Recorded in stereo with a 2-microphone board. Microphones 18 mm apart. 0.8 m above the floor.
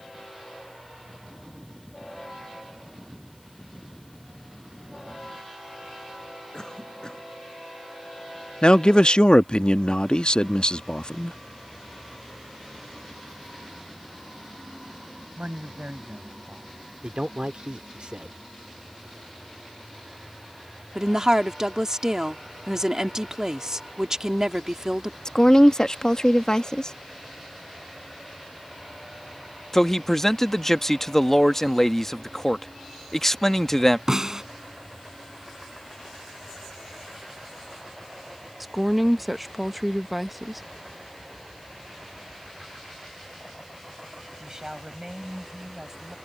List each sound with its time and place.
6.5 s a cough: 35° left (ahead or behind)
8.6 s a man speaking: 55° left (ahead or behind)
15.4 s a man speaking: 85° right
17.0 s a man speaking: 60° right (ahead or behind)
20.9 s a woman speaking: 30° right (ahead or behind)
25.2 s a woman speaking: 40° left (ahead or behind)
29.7 s a man speaking: 20° left (ahead or behind)
34.1 s a snare drum: 30° right (ahead or behind)
38.6 s a woman speaking: centre (ahead or behind)
44.4 s a woman speaking: 25° right (ahead or behind)